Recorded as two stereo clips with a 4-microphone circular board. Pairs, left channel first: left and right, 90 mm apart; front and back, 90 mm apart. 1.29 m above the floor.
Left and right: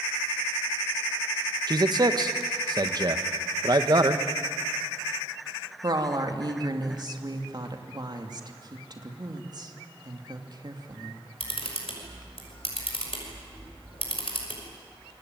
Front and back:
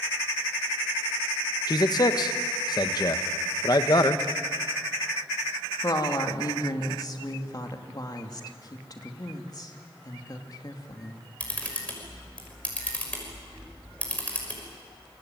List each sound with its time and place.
1.7 s a man speaking: 45° right, 1.3 m
5.8 s a woman speaking: 50° right, 2.5 m
11.4 s a camera shutter: 75° left, 6 m